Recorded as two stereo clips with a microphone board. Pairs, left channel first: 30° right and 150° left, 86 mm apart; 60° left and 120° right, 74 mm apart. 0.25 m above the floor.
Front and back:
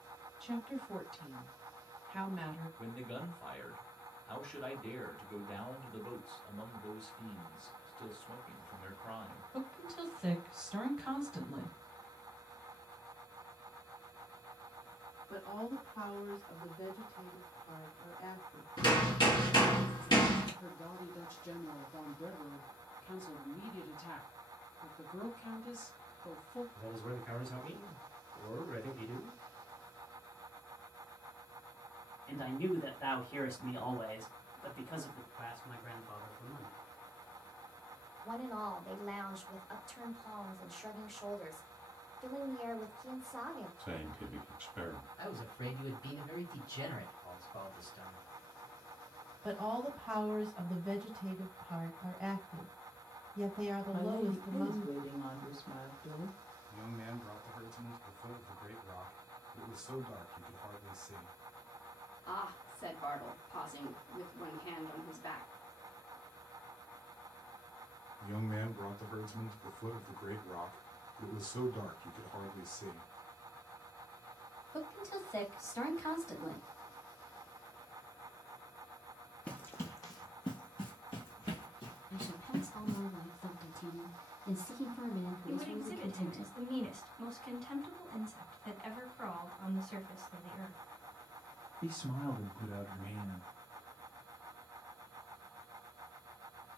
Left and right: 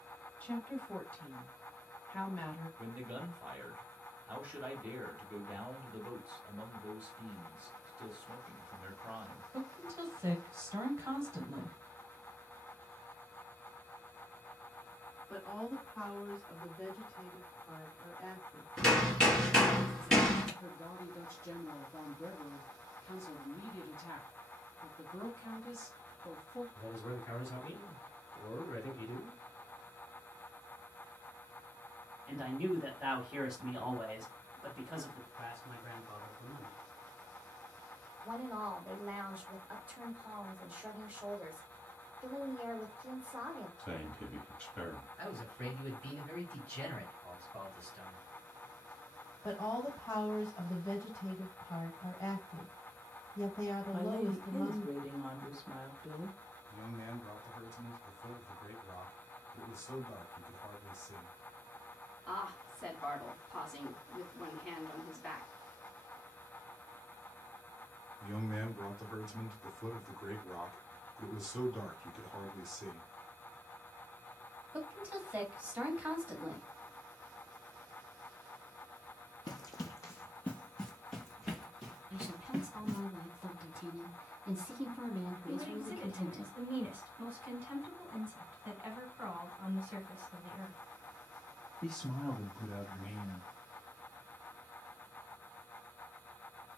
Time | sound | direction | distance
0.4 | a woman speaking | 70° left | 0.9 m
2.8 | a man speaking | 90° right | 1.0 m
9.5 | a woman speaking | 135° right | 1.1 m
15.3 | a woman speaking | 15° right | 2 m
18.8 | hammering | 20° right | 1.5 m
20.6 | a woman speaking | 15° left | 2 m
26.8 | a man speaking | 30° left | 1.4 m
32.3 | a man speaking | 50° right | 1.1 m
35.4 | a man speaking | 30° left | 1.7 m
38.2 | a woman speaking | 115° right | 1.0 m
43.8 | a man speaking | 105° left | 1.4 m
45.2 | a man speaking | 10° right | 2.5 m
49.4 | a woman speaking | 75° left | 1.4 m
53.9 | a woman speaking | 40° right | 1.8 m
56.7 | a man speaking | 80° left | 1.1 m
62.3 | a woman speaking | 25° right | 1.6 m
68.2 | a man speaking | 35° right | 2.5 m
74.7 | a woman speaking | 65° right | 1.3 m
79.5 | running footsteps | 45° left | 0.6 m
82.1 | a woman speaking | 50° right | 2.0 m
85.5 | a woman speaking | 105° right | 1.4 m
91.8 | a man speaking | straight ahead | 1.4 m